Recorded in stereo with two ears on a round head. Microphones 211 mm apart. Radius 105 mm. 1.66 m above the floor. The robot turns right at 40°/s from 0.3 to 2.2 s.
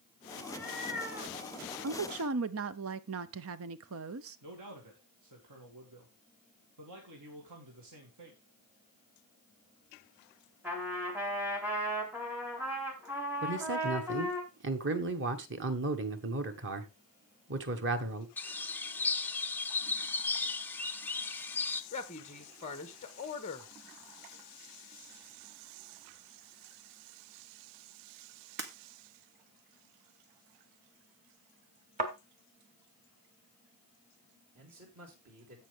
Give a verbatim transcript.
Uncle John would not like not to have any clothes. No doubt of it, said Colonel Woodville. But likely he will come to the same fate. But he said nothing, and grimly watched the unloading of the motor car, which was rather a... Refugees furnished to order. Hence it must be that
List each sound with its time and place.
0.4 s a cat meowing: 165° left, 2.5 m; by 1.3 s 160° right, 2.5 m
1.8 s a woman speaking: 75° right (ahead or behind), 0.8 m; by 4.4 s 60° right (ahead or behind), 0.8 m
4.4 s a man speaking: 85° right, 2.5 m
10.6 s a trumpet: 5° right (ahead or behind), 4 m
13.4 s a man speaking: 50° right (ahead or behind), 1.5 m
18.4 s a bird: 5° left (ahead or behind), 0.6 m
21.9 s a woman speaking: 30° left (ahead or behind), 1.2 m
28.6 s breaking glass: 45° right (ahead or behind), 1.7 m
32.0 s a thud: 30° right (ahead or behind), 1.8 m
34.5 s a man speaking: 70° right (ahead or behind), 4.5 m